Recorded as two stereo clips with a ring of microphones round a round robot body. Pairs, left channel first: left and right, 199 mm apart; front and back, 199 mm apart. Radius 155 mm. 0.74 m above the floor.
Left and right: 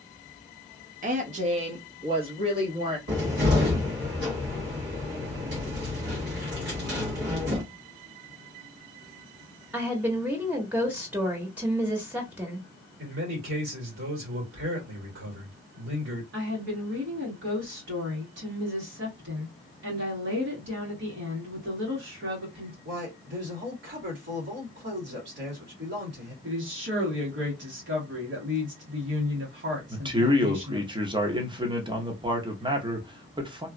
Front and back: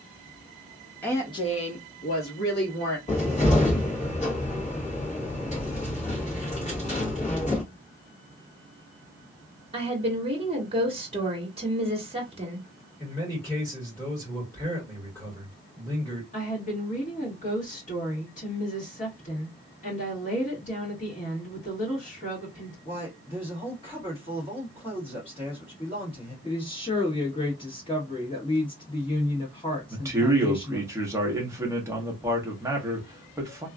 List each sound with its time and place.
1.0 s a woman speaking: 75° right, 0.7 m; by 3.0 s 20° right, 1.5 m
3.1 s a cupboard door: 60° right, 1.3 m
9.7 s a woman speaking: 165° right, 1.1 m
13.0 s a man speaking: 80° right, 1.7 m
16.3 s a woman speaking: 60° right, 1.7 m
22.9 s a man speaking: 65° right, 1.8 m
26.4 s a woman speaking: 65° right, 1.5 m
29.9 s a man speaking: 120° right, 0.9 m